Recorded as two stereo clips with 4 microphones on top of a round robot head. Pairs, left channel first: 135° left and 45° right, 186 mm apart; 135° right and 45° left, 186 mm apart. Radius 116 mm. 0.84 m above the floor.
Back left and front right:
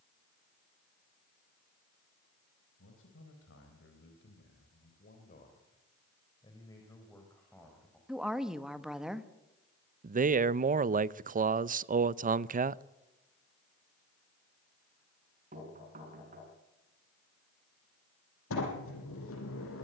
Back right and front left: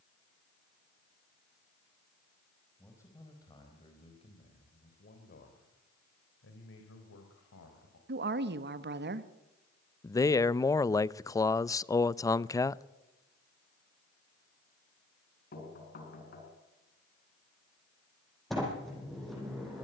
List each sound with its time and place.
2.8 s a man speaking: 145° left, 4.5 m; by 8.0 s 135° right, 4.5 m
8.1 s a woman speaking: 40° left, 1.4 m
10.0 s a man speaking: 70° right, 0.6 m
15.5 s knocking: 95° right, 6 m
18.5 s a sliding door: 135° left, 5.5 m